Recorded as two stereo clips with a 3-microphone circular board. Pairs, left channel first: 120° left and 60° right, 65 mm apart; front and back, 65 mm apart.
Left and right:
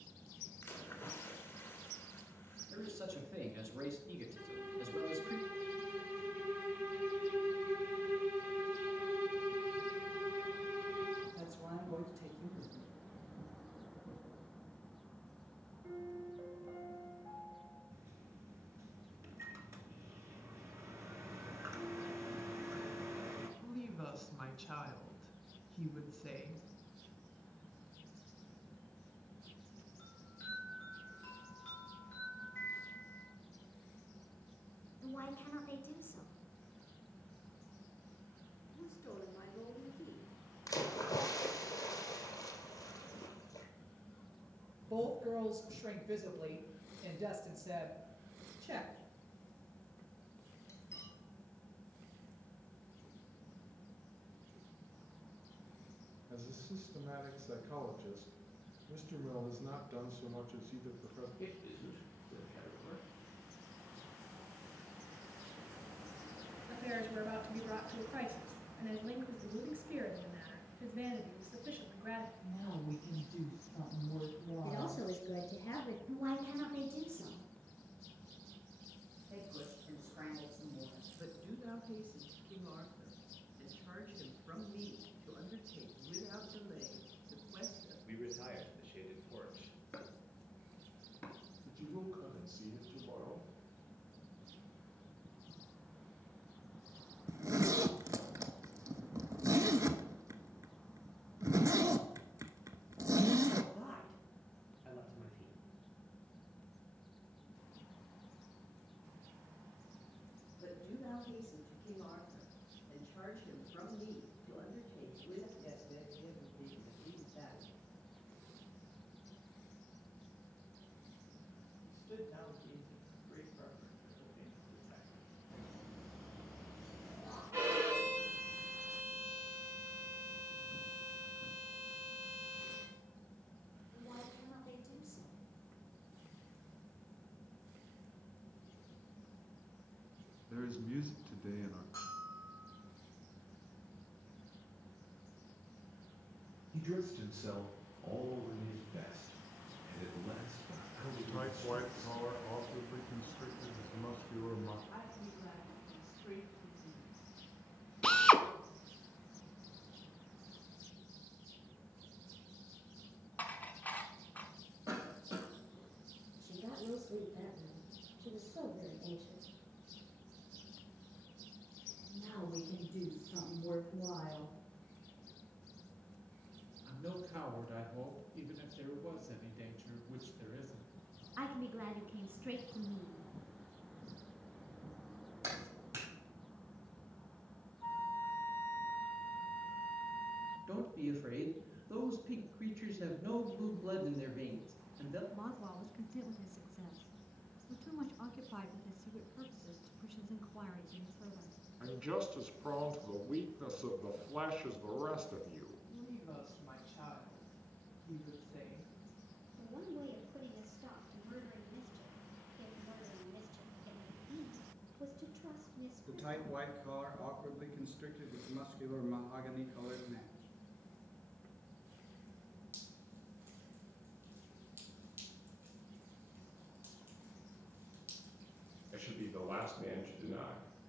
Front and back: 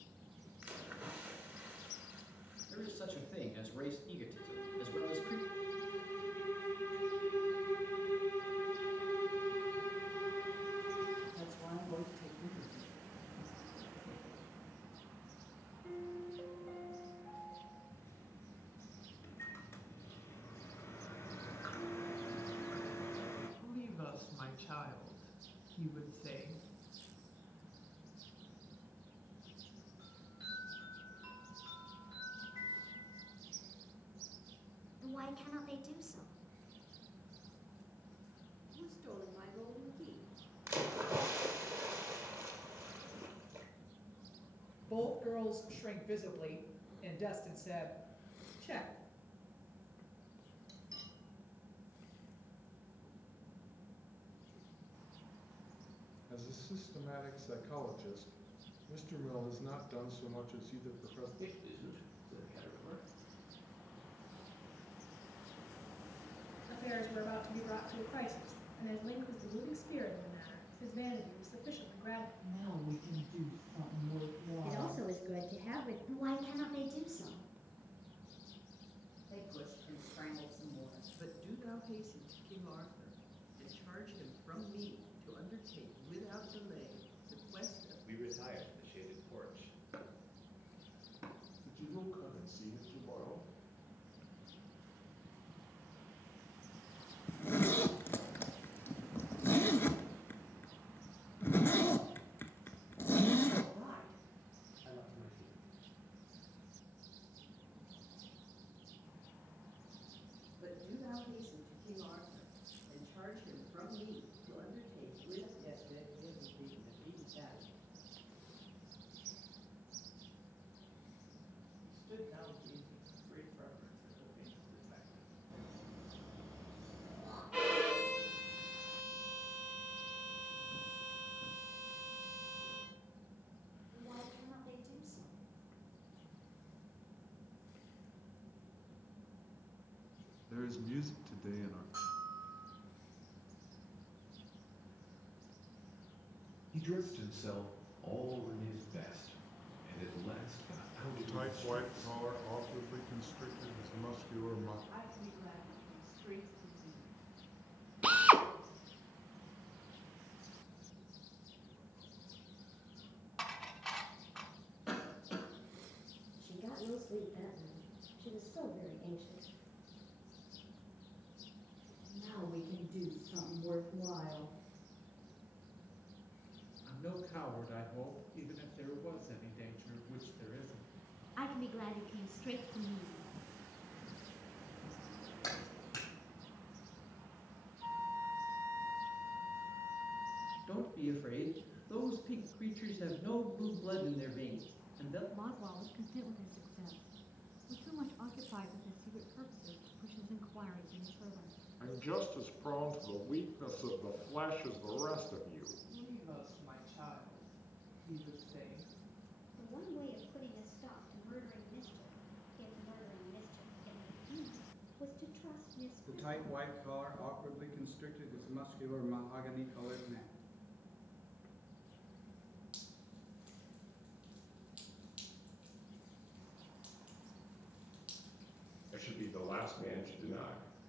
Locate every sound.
0.6 s a splash: 145° left, 2 m
2.7 s a man speaking: 60° right, 2 m
4.4 s a violin: 30° right, 1.8 m
11.3 s a man speaking: 75° right, 3.5 m
15.8 s a piano: 90° right, 1.8 m
17.9 s a microwave: 35° right, 1.6 m
23.6 s a woman speaking: 40° left, 1.4 m
30.0 s a chime: 170° right, 6.5 m
35.0 s a woman speaking: 105° left, 1.3 m
38.7 s a woman speaking: 150° left, 1.8 m
40.7 s a splash: 135° left, 1.5 m
44.9 s a woman speaking: 80° right, 2.5 m
50.7 s cutlery clinking: 155° left, 1.4 m
56.3 s a man speaking: 80° right, 2.5 m
61.4 s a man speaking: 165° left, 3 m
66.7 s a woman speaking: 10° right, 2 m
72.4 s a woman speaking: 155° left, 5 m
74.6 s a woman speaking: 130° left, 2.5 m
76.1 s a woman speaking: 90° right, 1.9 m
79.3 s a woman speaking: 25° right, 3.5 m
81.2 s a woman speaking: 95° right, 1.9 m
88.0 s a man speaking: 130° right, 2.5 m
89.9 s chopping: straight behind, 2 m
91.7 s a man speaking: 60° right, 5 m
97.3 s a zipper: 50° right, 0.7 m
103.7 s a man speaking: 150° right, 3.5 m
110.6 s a woman speaking: straight behind, 6 m
115.6 s a man speaking: 170° right, 5.5 m
121.8 s a man speaking: 175° left, 4 m
125.5 s laughter: 160° right, 3.5 m
127.5 s a violin: 105° right, 2.5 m
133.9 s a woman speaking: 160° left, 3.5 m
140.5 s a man speaking: 100° right, 1.2 m
141.9 s a bell: 160° left, 6.5 m
146.7 s a man speaking: 95° right, 2.5 m
151.1 s a man speaking: 95° left, 1.2 m
154.9 s a woman speaking: 165° left, 5.5 m
158.0 s a drill: 170° left, 0.5 m
163.4 s dishes clattering: 85° left, 0.9 m
164.9 s a cough: 90° right, 3 m
166.3 s a woman speaking: 70° right, 3 m
172.1 s a woman speaking: 150° left, 2 m
176.8 s a man speaking: 60° right, 2.5 m
181.4 s a woman speaking: 65° right, 1.4 m
185.4 s a clap: 30° right, 4 m
187.8 s a flute: 160° left, 0.9 m
190.7 s a woman speaking: 55° right, 2 m
195.3 s a woman speaking: 150° right, 1.1 m
201.8 s a man speaking: 10° right, 1.1 m
205.9 s a woman speaking: 160° right, 5.5 m
209.6 s a woman speaking: 50° right, 3 m
216.1 s a man speaking: 125° right, 1.9 m
222.7 s dripping: 110° right, 3 m
228.9 s a man speaking: 30° right, 2.5 m